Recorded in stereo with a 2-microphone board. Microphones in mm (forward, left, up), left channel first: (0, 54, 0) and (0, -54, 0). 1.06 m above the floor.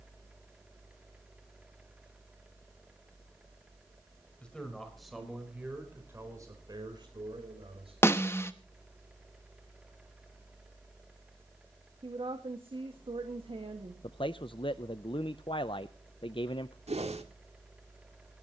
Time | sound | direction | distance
4.4 | a man speaking | 10° left (ahead or behind) | 4.5 m
8.0 | a snare drum | 25° left (ahead or behind) | 0.9 m
12.0 | a woman speaking | 55° right (ahead or behind) | 1.7 m
14.0 | a man speaking | 50° left (ahead or behind) | 0.5 m
16.9 | a whoosh | 75° right (ahead or behind) | 1.7 m